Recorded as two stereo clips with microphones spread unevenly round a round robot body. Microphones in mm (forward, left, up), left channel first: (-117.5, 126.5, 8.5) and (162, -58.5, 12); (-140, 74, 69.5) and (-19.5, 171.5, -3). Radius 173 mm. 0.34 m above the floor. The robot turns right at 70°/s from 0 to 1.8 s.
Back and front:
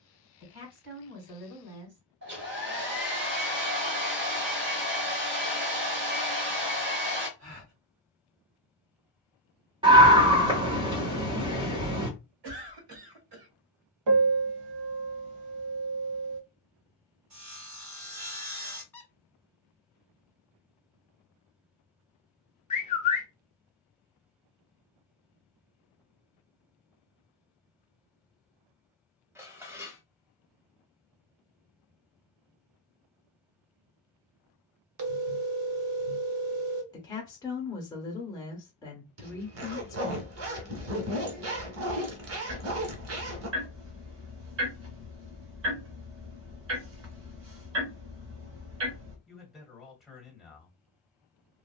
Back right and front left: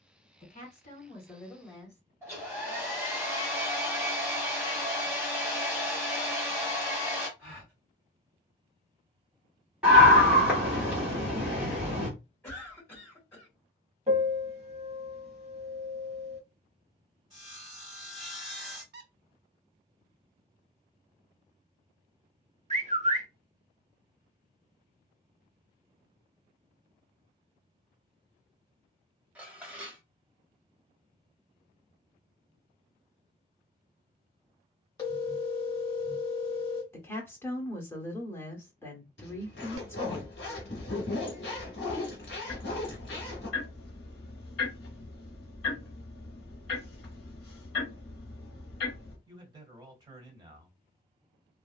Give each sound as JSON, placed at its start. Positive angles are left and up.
{"t": 0.4, "sound": "a woman speaking", "azimuth_deg": -115, "distance_m": 2.5}
{"t": 2.2, "sound": "a hair dryer", "azimuth_deg": 5, "distance_m": 1.1}
{"t": 7.4, "sound": "a gasp", "azimuth_deg": 5, "distance_m": 2.0}
{"t": 9.8, "sound": "a scream", "azimuth_deg": 35, "distance_m": 1.3}
{"t": 12.4, "sound": "a cough", "azimuth_deg": -50, "distance_m": 1.9}
{"t": 14.1, "sound": "a piano", "azimuth_deg": 0, "distance_m": 0.8}
{"t": 17.3, "sound": "sawing", "azimuth_deg": -15, "distance_m": 2.0}
{"t": 18.9, "sound": "a squeak", "azimuth_deg": 60, "distance_m": 0.6}
{"t": 22.7, "sound": "a bird", "azimuth_deg": 75, "distance_m": 0.8}
{"t": 29.4, "sound": "dishes clattering", "azimuth_deg": 45, "distance_m": 0.9}
{"t": 35.0, "sound": "a phone ringing", "azimuth_deg": -55, "distance_m": 0.8}
{"t": 36.9, "sound": "a woman speaking", "azimuth_deg": 95, "distance_m": 0.9}
{"t": 39.2, "sound": "a zipper", "azimuth_deg": -85, "distance_m": 0.5}
{"t": 42.5, "sound": "ticking", "azimuth_deg": -85, "distance_m": 0.6}
{"t": 49.3, "sound": "a man speaking", "azimuth_deg": 55, "distance_m": 1.7}